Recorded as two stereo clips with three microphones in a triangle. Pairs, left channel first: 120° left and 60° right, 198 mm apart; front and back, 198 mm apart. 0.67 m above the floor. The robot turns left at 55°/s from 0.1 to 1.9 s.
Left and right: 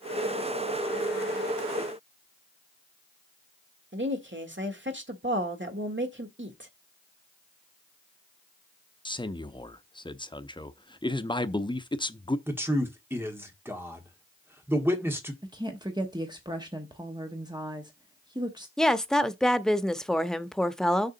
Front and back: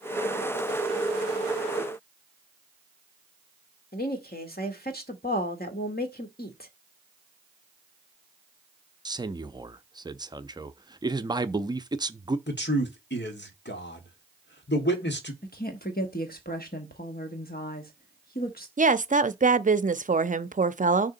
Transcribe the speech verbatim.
In any case, I have fetched a ball that will make him eat. Señor, said Sancho, it is my belief it's good. The truth is God. The witness to... I can't forget the expression in Paul Irving's eyes. He looked... Yes, that was bad business for him, poor fellow.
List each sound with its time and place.
3.9 s a woman speaking: 40° right, 1.6 m
9.1 s a man speaking: 145° left, 0.6 m
12.5 s a man speaking: 20° left, 1.7 m
15.4 s a woman speaking: 5° left, 1.2 m
18.8 s a woman speaking: 155° right, 0.6 m